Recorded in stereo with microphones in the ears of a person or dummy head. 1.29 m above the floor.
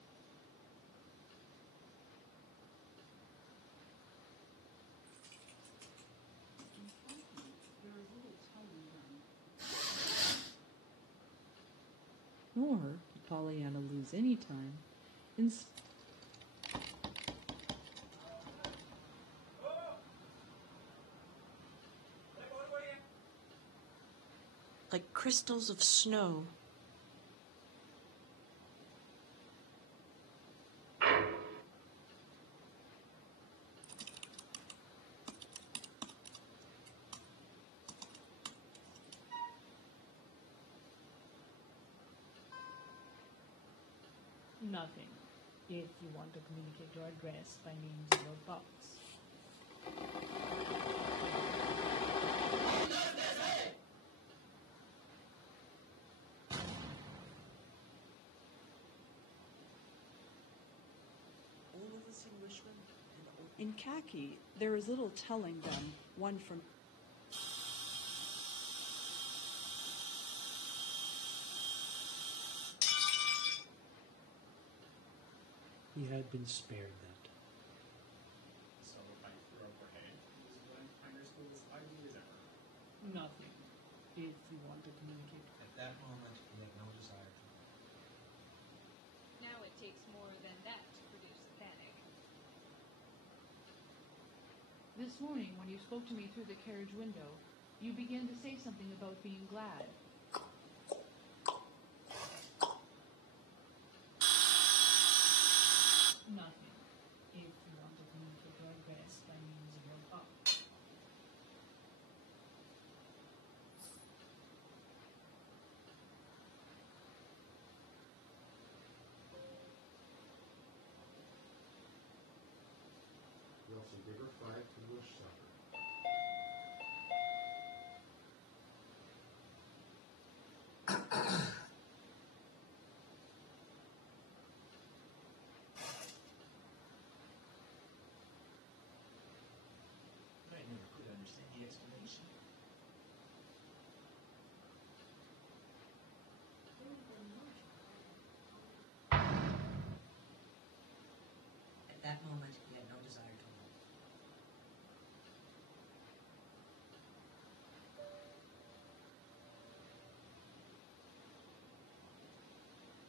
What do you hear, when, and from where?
5.1 s typing on a keyboard: 15° right (ahead or behind), 5.5 m
6.7 s a woman speaking: 30° right (ahead or behind), 7.5 m
9.6 s a zipper: 60° right (ahead or behind), 7 m
12.6 s a woman speaking: 35° right (ahead or behind), 0.5 m
15.8 s a rattle: 20° right (ahead or behind), 0.9 m
18.1 s a shout: 35° right (ahead or behind), 7 m
24.9 s a woman speaking: 65° right (ahead or behind), 0.6 m
31.0 s a clunk: 55° right (ahead or behind), 0.7 m
33.8 s typing on a keyboard: 25° right (ahead or behind), 0.7 m
39.3 s a flute: 35° right (ahead or behind), 7.5 m
42.5 s a guitar: 15° left (ahead or behind), 1.7 m
44.6 s a woman speaking: 15° left (ahead or behind), 1.0 m
48.1 s boiling: 25° left (ahead or behind), 0.7 m
52.6 s a shout: 50° right (ahead or behind), 3 m
56.5 s an explosion: 20° right (ahead or behind), 0.6 m
61.7 s a woman speaking: 40° right (ahead or behind), 0.9 m
63.6 s a woman speaking: 35° left (ahead or behind), 0.7 m
65.6 s a whoosh: 30° left (ahead or behind), 1.5 m
67.3 s a bell: 30° right (ahead or behind), 4.5 m
72.8 s dishes clattering: 60° left (ahead or behind), 1.4 m
76.0 s a man speaking: 35° right (ahead or behind), 0.6 m
78.8 s a man speaking: 40° right (ahead or behind), 6 m
83.0 s a woman speaking: 45° right (ahead or behind), 1.0 m
85.6 s a man speaking: 15° right (ahead or behind), 7.5 m
89.4 s a woman speaking: 25° left (ahead or behind), 1.9 m
95.0 s a woman speaking: centre (ahead or behind), 1.2 m
99.8 s ticking: 45° left (ahead or behind), 1.2 m
102.1 s a zipper: 10° right (ahead or behind), 3 m
104.2 s a bell: 45° right (ahead or behind), 0.6 m
106.2 s a woman speaking: 40° right (ahead or behind), 7 m
110.5 s hammering: 10° right (ahead or behind), 3.5 m
113.7 s a dropped coin: 5° left (ahead or behind), 4.5 m
119.3 s a piano: 60° right (ahead or behind), 8 m
123.7 s a man speaking: 65° right (ahead or behind), 3 m
125.7 s a chime: 60° left (ahead or behind), 4.5 m
130.9 s throat clearing: 65° left (ahead or behind), 2.5 m
135.8 s a zipper: 65° left (ahead or behind), 5 m
140.4 s a man speaking: 65° right (ahead or behind), 5 m
146.7 s a woman speaking: 35° right (ahead or behind), 9.5 m
149.1 s an explosion: 45° right (ahead or behind), 0.6 m
151.9 s a man speaking: 55° right (ahead or behind), 3.5 m
158.0 s a piano: 30° right (ahead or behind), 7.5 m